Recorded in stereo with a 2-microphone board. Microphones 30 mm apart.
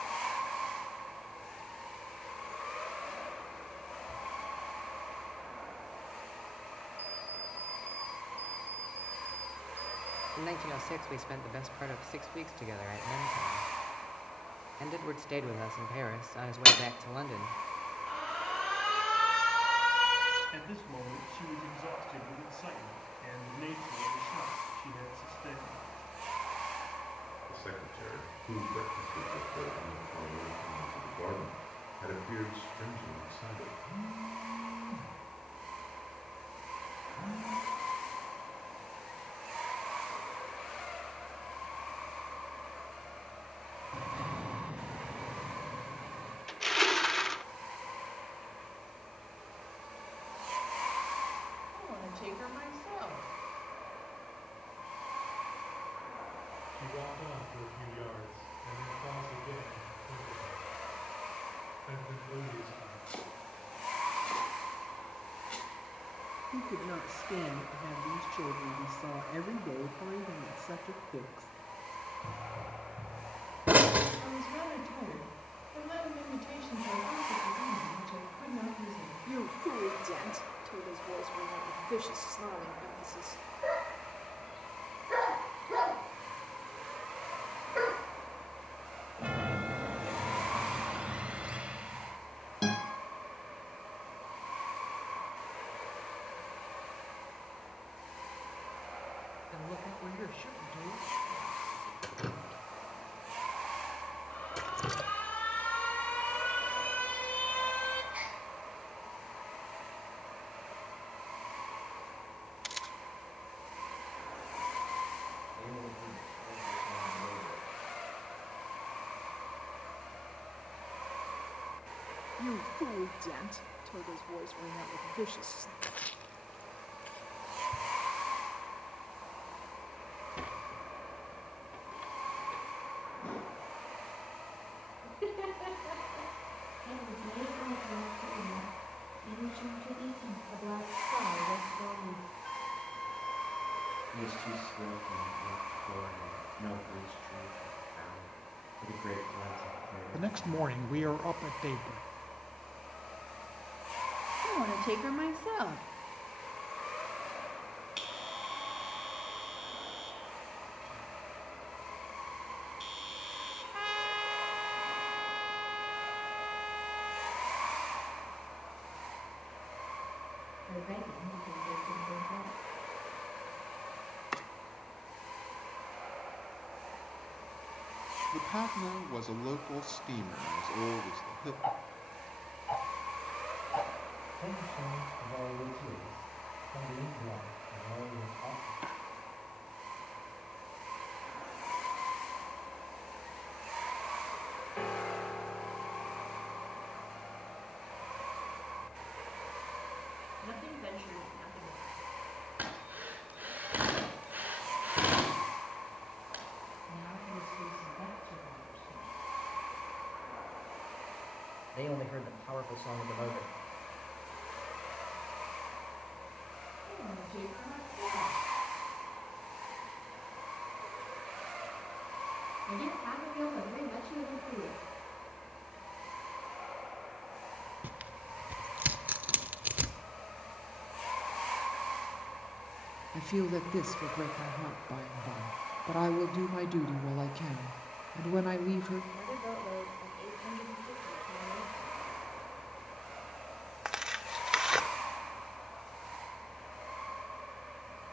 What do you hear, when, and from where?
4.1 s a thud: 65° left (ahead or behind), 1.3 m
7.0 s an alarm clock: 65° left (ahead or behind), 5 m
10.4 s a man speaking: 20° right (ahead or behind), 1.1 m
16.6 s hammering: 30° left (ahead or behind), 0.8 m
18.1 s an alarm: 15° left (ahead or behind), 8.5 m
20.5 s a man speaking: 25° left (ahead or behind), 3.5 m
27.5 s a man speaking: 75° left (ahead or behind), 8 m
33.8 s a phone buzzing: 30° left (ahead or behind), 5 m
43.9 s an explosion: 40° right (ahead or behind), 2 m
46.5 s crushing: 10° left (ahead or behind), 0.6 m
51.7 s a woman speaking: 20° right (ahead or behind), 3.5 m
56.7 s a man speaking: 75° left (ahead or behind), 7.5 m
63.1 s chopping: 40° left (ahead or behind), 3 m
66.5 s a woman speaking: 15° left (ahead or behind), 1.3 m
72.2 s a pop: 70° right (ahead or behind), 1.5 m
74.2 s a woman speaking: centre (ahead or behind), 3 m
79.3 s a woman speaking: 25° right (ahead or behind), 1.7 m
83.6 s a dog barking: 5° right (ahead or behind), 4.5 m
89.2 s a chime: 45° right (ahead or behind), 0.7 m
92.6 s a guitar: 10° left (ahead or behind), 6 m
99.5 s a man speaking: 50° left (ahead or behind), 2 m
102.0 s dripping: 10° left (ahead or behind), 0.6 m
104.3 s an alarm: 70° left (ahead or behind), 2 m
108.1 s a gasp: 50° right (ahead or behind), 3 m
112.6 s a camera shutter: 5° left (ahead or behind), 0.6 m
115.6 s a man speaking: 45° right (ahead or behind), 3 m
122.4 s a woman speaking: 35° left (ahead or behind), 0.7 m
125.8 s a splash: 55° left (ahead or behind), 0.5 m
130.4 s a sliding door: 55° right (ahead or behind), 0.7 m
133.2 s a whoosh: 75° left (ahead or behind), 6 m
135.0 s laughter: 10° left (ahead or behind), 2.5 m
136.8 s a woman speaking: 35° left (ahead or behind), 7 m
140.5 s a woman speaking: 55° right (ahead or behind), 2 m
142.4 s a flute: 25° left (ahead or behind), 1.1 m
144.1 s a man speaking: 40° left (ahead or behind), 7 m
150.1 s a man speaking: 25° right (ahead or behind), 0.7 m
154.4 s a woman speaking: 45° right (ahead or behind), 1.0 m
158.0 s a bell: 10° right (ahead or behind), 3.5 m
163.7 s a trumpet: 25° right (ahead or behind), 0.6 m
170.7 s a woman speaking: 25° left (ahead or behind), 8 m
174.3 s chopping: 10° left (ahead or behind), 0.8 m
178.3 s a man speaking: 25° left (ahead or behind), 0.8 m
181.6 s ticking: 80° left, 1.8 m
184.4 s a man speaking: 40° left (ahead or behind), 3.5 m
188.8 s chopping: 45° right (ahead or behind), 2.5 m
194.8 s a piano: 50° left (ahead or behind), 1.3 m
200.4 s a woman speaking: 30° right (ahead or behind), 5.5 m
202.6 s a drill: 75° right (ahead or behind), 4 m
206.9 s a woman speaking: 70° left (ahead or behind), 4 m
211.7 s a man speaking: 70° left (ahead or behind), 2.5 m
216.9 s a woman speaking: 15° left (ahead or behind), 6.5 m
222.7 s a woman speaking: 35° left (ahead or behind), 6.5 m
227.8 s tearing paper: 75° right (ahead or behind), 0.7 m
233.1 s a woman speaking: 15° left (ahead or behind), 0.8 m
239.1 s a woman speaking: 40° left (ahead or behind), 3 m
243.8 s tearing paper: 20° right (ahead or behind), 0.7 m